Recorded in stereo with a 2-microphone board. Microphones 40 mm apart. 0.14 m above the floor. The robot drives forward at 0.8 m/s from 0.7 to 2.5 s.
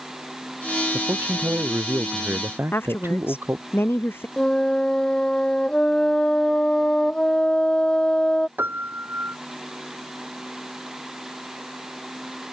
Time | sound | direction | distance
0.9 | a man speaking | 75° right (ahead or behind) | ?
2.7 | a woman speaking | 80° left | ?
4.4 | a flute | 20° left (ahead or behind) | ?
8.6 | a piano | 60° right (ahead or behind) | ?